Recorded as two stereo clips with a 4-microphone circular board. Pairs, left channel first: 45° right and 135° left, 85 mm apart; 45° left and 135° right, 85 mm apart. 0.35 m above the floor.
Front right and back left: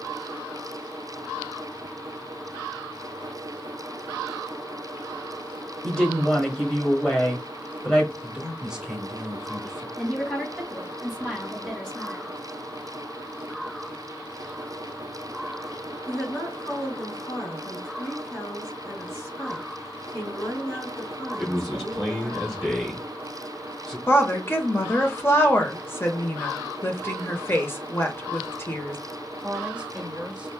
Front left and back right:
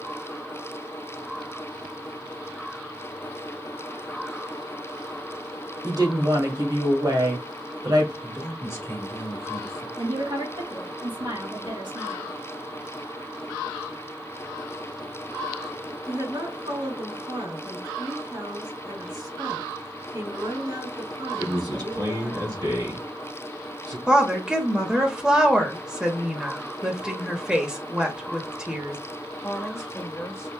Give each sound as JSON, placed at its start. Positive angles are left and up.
{"t": 5.8, "sound": "a woman speaking", "azimuth_deg": -125, "distance_m": 1.3}
{"t": 8.2, "sound": "a man speaking", "azimuth_deg": 60, "distance_m": 1.1}
{"t": 10.0, "sound": "a woman speaking", "azimuth_deg": -130, "distance_m": 3.5}
{"t": 16.1, "sound": "a woman speaking", "azimuth_deg": -100, "distance_m": 2.5}
{"t": 21.4, "sound": "a man speaking", "azimuth_deg": -135, "distance_m": 2.0}
{"t": 24.1, "sound": "a woman speaking", "azimuth_deg": -65, "distance_m": 0.9}
{"t": 29.4, "sound": "a woman speaking", "azimuth_deg": 65, "distance_m": 1.0}